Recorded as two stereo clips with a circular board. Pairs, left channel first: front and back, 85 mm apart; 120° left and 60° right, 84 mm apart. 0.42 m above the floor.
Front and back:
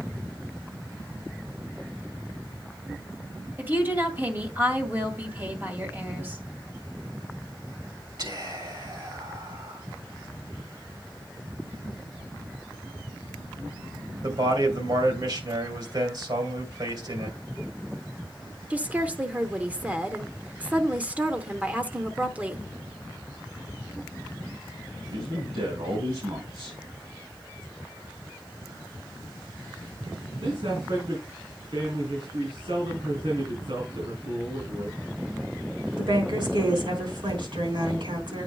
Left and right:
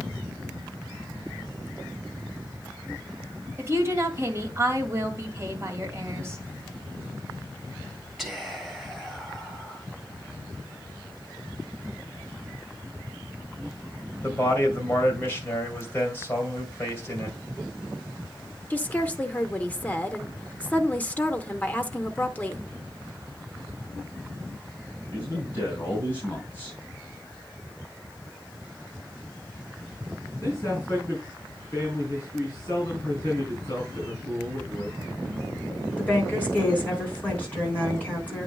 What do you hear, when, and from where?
3.6 s a woman speaking: 115° right, 2 m
8.2 s whispering: 150° right, 3.5 m
14.2 s a man speaking: straight behind, 2.5 m
18.7 s a woman speaking: 145° left, 0.8 m
25.1 s a man speaking: straight behind, 3.5 m
30.4 s a man speaking: 175° left, 3.5 m
36.0 s a woman speaking: 170° right, 3.5 m